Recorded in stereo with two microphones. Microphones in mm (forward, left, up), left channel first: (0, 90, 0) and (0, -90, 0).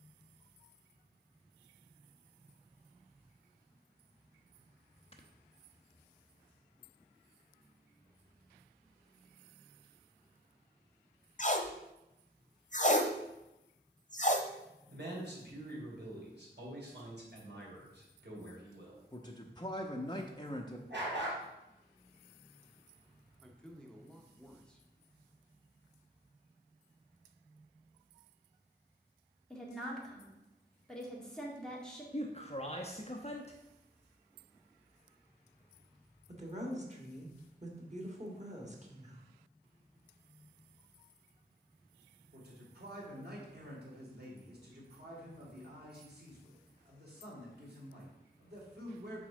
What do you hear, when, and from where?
5.1 s snoring: 35° left (ahead or behind), 0.8 m
11.4 s tape being pulled: 45° left (ahead or behind), 0.8 m
14.9 s a man speaking: 70° right (ahead or behind), 2.5 m
19.1 s a man speaking: 25° left (ahead or behind), 0.6 m
20.9 s a dog barking: 80° right, 4 m
23.4 s a man speaking: 5° left (ahead or behind), 1.2 m
29.5 s a woman speaking: 5° left (ahead or behind), 1.7 m
32.1 s a man speaking: 35° left (ahead or behind), 0.7 m
36.3 s a woman speaking: 40° right (ahead or behind), 1.6 m
42.3 s a man speaking: 65° right (ahead or behind), 2.5 m